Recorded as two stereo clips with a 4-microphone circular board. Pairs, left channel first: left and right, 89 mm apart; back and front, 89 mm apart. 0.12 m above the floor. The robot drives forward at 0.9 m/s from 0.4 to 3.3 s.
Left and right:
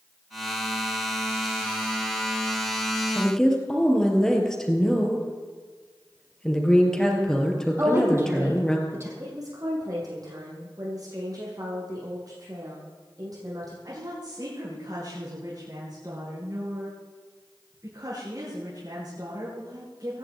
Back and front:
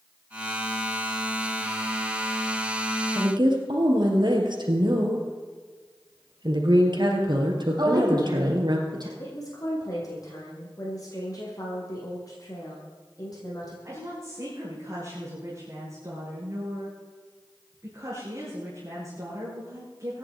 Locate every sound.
3.1 s a woman speaking: 5° left, 2.5 m
7.8 s a woman speaking: 35° right, 5 m
9.2 s a woman speaking: 135° right, 4.5 m
13.8 s a woman speaking: 50° right, 7 m